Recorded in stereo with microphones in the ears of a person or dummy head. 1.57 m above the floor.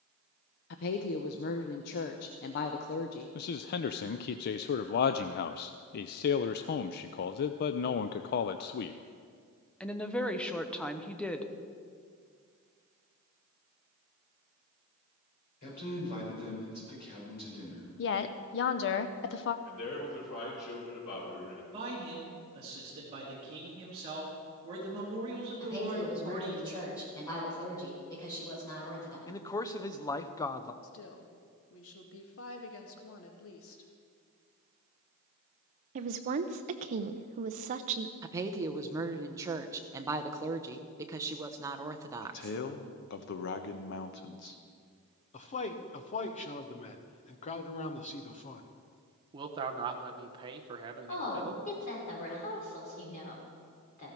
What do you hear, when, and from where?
0.7 s a woman speaking: 50° left (ahead or behind), 0.7 m
3.4 s a man speaking: 55° left (ahead or behind), 0.5 m
9.8 s a woman speaking: 5° left (ahead or behind), 0.8 m
15.6 s a man speaking: 55° left (ahead or behind), 6.5 m
18.0 s a woman speaking: 65° left (ahead or behind), 0.7 m
19.6 s a man speaking: 70° left (ahead or behind), 3 m
21.7 s a man speaking: 35° right (ahead or behind), 2.5 m
25.6 s a woman speaking: 20° left (ahead or behind), 5.5 m
29.3 s a man speaking: 20° left (ahead or behind), 0.8 m
30.8 s a woman speaking: 75° left (ahead or behind), 1.8 m
36.0 s a woman speaking: 40° right (ahead or behind), 0.6 m
38.2 s a woman speaking: 20° right (ahead or behind), 0.9 m
42.2 s a man speaking: 65° left (ahead or behind), 1.1 m
45.3 s a man speaking: 40° left (ahead or behind), 1.1 m
49.3 s a man speaking: 25° right (ahead or behind), 0.8 m
51.1 s a woman speaking: 45° left (ahead or behind), 4.5 m